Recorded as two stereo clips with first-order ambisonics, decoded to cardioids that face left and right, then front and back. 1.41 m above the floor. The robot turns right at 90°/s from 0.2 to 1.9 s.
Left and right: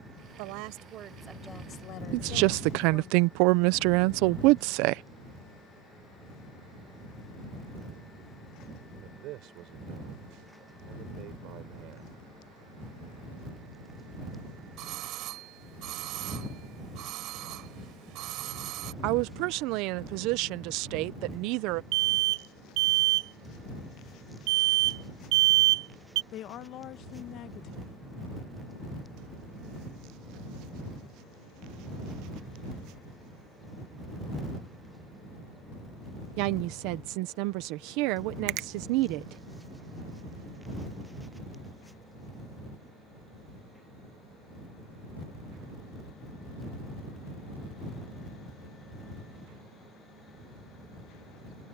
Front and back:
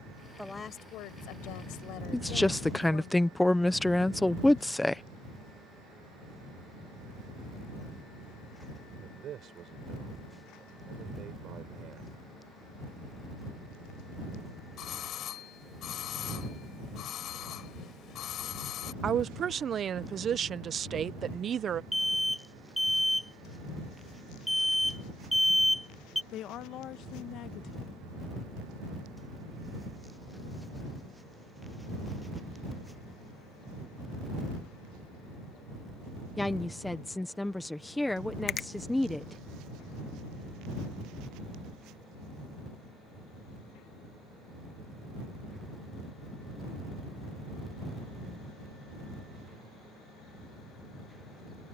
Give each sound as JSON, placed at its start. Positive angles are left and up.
{"t": 0.4, "sound": "a woman speaking", "azimuth_deg": -95}
{"t": 2.1, "sound": "a woman speaking", "azimuth_deg": -85}
{"t": 9.0, "sound": "a man speaking", "azimuth_deg": -125}
{"t": 14.8, "sound": "a doorbell", "azimuth_deg": -50}
{"t": 19.0, "sound": "a woman speaking", "azimuth_deg": -120}
{"t": 21.9, "sound": "an alarm", "azimuth_deg": -90}
{"t": 26.3, "sound": "a woman speaking", "azimuth_deg": 45}
{"t": 36.4, "sound": "a woman speaking", "azimuth_deg": -85}
{"t": 38.5, "sound": "a finger snap", "azimuth_deg": -60}